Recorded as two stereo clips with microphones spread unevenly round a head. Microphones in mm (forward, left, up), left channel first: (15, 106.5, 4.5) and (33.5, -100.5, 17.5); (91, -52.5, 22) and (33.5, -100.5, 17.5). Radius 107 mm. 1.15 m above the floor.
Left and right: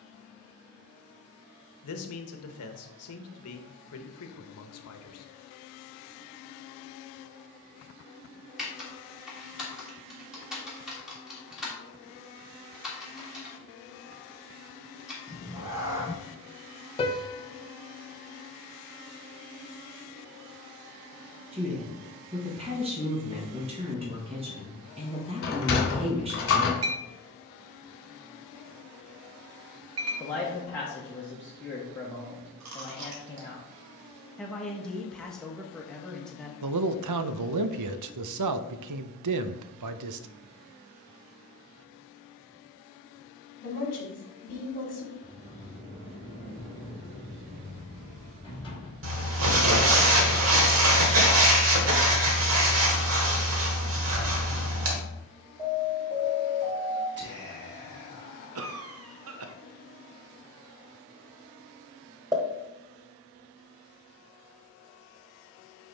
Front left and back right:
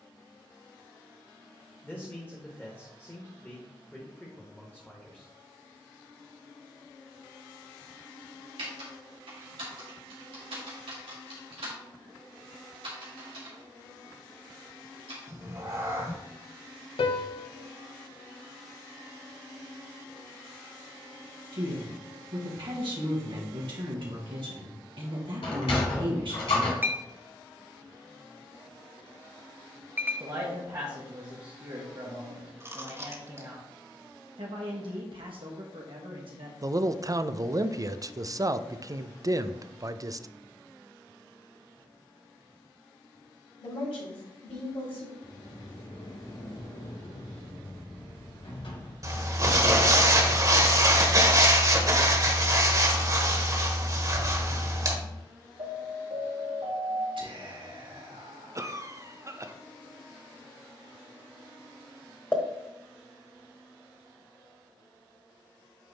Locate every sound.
1.8 s a man speaking: 125° left, 1.1 m
8.6 s typing on a keyboard: 175° right, 1.7 m
15.3 s a cat meowing: 140° right, 1.1 m
17.0 s a piano: 25° left, 0.7 m
21.5 s a woman speaking: 150° right, 1.4 m
25.4 s a sliding door: 60° left, 2.5 m
26.8 s a clink: 75° right, 1.1 m
30.2 s a man speaking: 175° left, 1.1 m
32.6 s chewing: 80° right, 1.4 m
34.4 s a man speaking: straight behind, 1.1 m
36.6 s a man speaking: 85° right, 0.5 m
43.6 s a woman speaking: 45° left, 3.5 m
45.2 s a sliding door: 25° left, 3.5 m
49.0 s crumpling: 95° right, 1.4 m
55.6 s an alarm: 155° right, 2.5 m
57.2 s whispering: 130° right, 3.5 m
58.5 s a cough: 95° right, 0.7 m
62.3 s a pop: 25° right, 1.1 m